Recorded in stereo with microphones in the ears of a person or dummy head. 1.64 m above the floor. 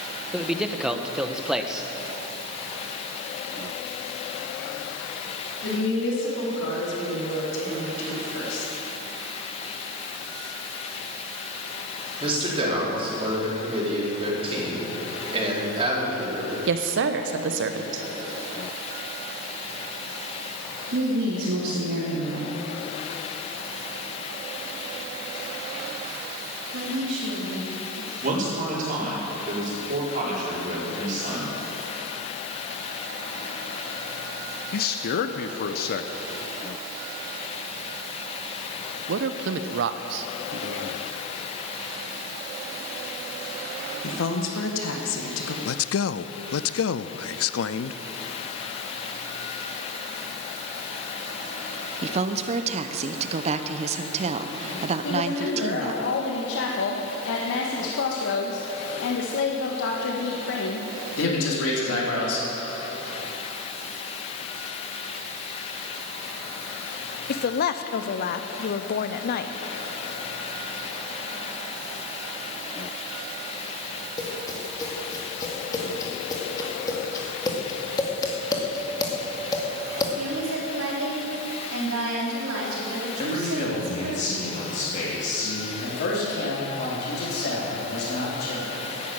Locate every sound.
0.3 s a man speaking: 5° right (ahead or behind), 1.0 m
5.6 s a woman speaking: 75° left (ahead or behind), 4.5 m
12.2 s a man speaking: 30° right (ahead or behind), 5 m
16.7 s a woman speaking: 65° right (ahead or behind), 1.1 m
20.9 s a woman speaking: 70° right (ahead or behind), 3 m
26.7 s a woman speaking: 80° right, 3.5 m
28.2 s a man speaking: 50° right (ahead or behind), 4.5 m
34.7 s a man speaking: 50° left (ahead or behind), 0.7 m
39.1 s a man speaking: 65° right (ahead or behind), 0.7 m
44.0 s a woman speaking: 75° left (ahead or behind), 1.9 m
45.6 s a man speaking: 75° left (ahead or behind), 0.6 m
52.0 s a woman speaking: 40° right (ahead or behind), 0.9 m
55.0 s a woman speaking: 70° left (ahead or behind), 1.4 m
61.2 s a man speaking: 90° left, 4.5 m
67.3 s a woman speaking: 50° left (ahead or behind), 0.7 m
74.2 s tapping: 20° left (ahead or behind), 2 m
80.2 s a woman speaking: 85° right, 4 m
83.2 s a man speaking: 40° left (ahead or behind), 3.5 m
85.8 s a man speaking: 60° left (ahead or behind), 4.5 m